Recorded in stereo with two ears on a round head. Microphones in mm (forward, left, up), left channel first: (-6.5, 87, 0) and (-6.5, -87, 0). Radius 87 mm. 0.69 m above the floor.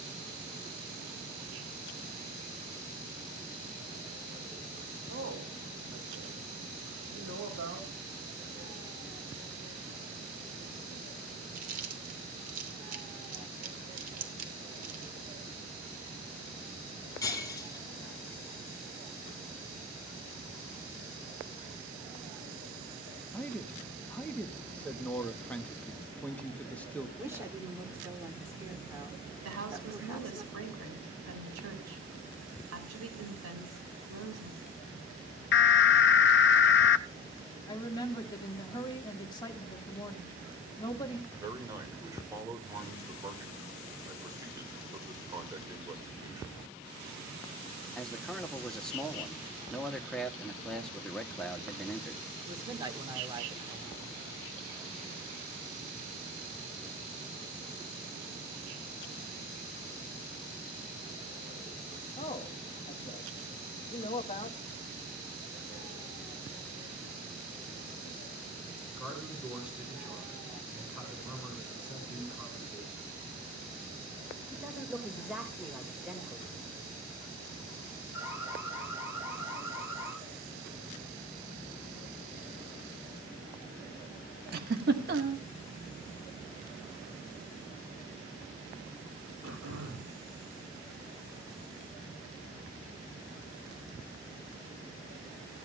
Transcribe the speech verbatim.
Oh, you know about hide it, hide it, said Nora frantically, pointing to the stilt. Wish I didn't look so like a spirit cow. The house was not as fragrant as the church. Actually, incense roses. I remembered that in the hurry and excitement of the morning, nobody... The very night which followed Harmon's departure, I proceeded to put this project into execution. As the carnival was a small one, no other craft in a class with the Red Cloud had been entered. It was midnight when I arrived at home. Oh, I said, you know about... The garden door stood ajar, and Tata murmured in a subdued commendation. He doesn't look exactly like a gentleman.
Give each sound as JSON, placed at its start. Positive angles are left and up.
{"t": 5.1, "sound": "a man speaking", "side_deg": -65, "distance_m": 2.5}
{"t": 11.6, "sound": "chewing", "side_deg": -45, "distance_m": 2.5}
{"t": 17.2, "sound": "breaking glass", "side_deg": 20, "distance_m": 1.8}
{"t": 23.3, "sound": "a man speaking", "side_deg": 10, "distance_m": 0.9}
{"t": 27.2, "sound": "a woman speaking", "side_deg": -15, "distance_m": 2.5}
{"t": 29.4, "sound": "a woman speaking", "side_deg": -80, "distance_m": 4.5}
{"t": 35.5, "sound": "an alarm", "side_deg": 60, "distance_m": 0.8}
{"t": 37.7, "sound": "a woman speaking", "side_deg": 20, "distance_m": 1.7}
{"t": 41.3, "sound": "a man speaking", "side_deg": -20, "distance_m": 2.0}
{"t": 48.0, "sound": "a man speaking", "side_deg": 5, "distance_m": 1.0}
{"t": 52.5, "sound": "a man speaking", "side_deg": -20, "distance_m": 1.6}
{"t": 62.2, "sound": "a man speaking", "side_deg": 30, "distance_m": 1.1}
{"t": 68.9, "sound": "a man speaking", "side_deg": -5, "distance_m": 6.5}
{"t": 74.5, "sound": "a man speaking", "side_deg": -5, "distance_m": 2.0}
{"t": 78.1, "sound": "an alarm", "side_deg": -15, "distance_m": 8.0}
{"t": 84.5, "sound": "a giggle", "side_deg": -50, "distance_m": 1.6}
{"t": 89.4, "sound": "throat clearing", "side_deg": -85, "distance_m": 7.5}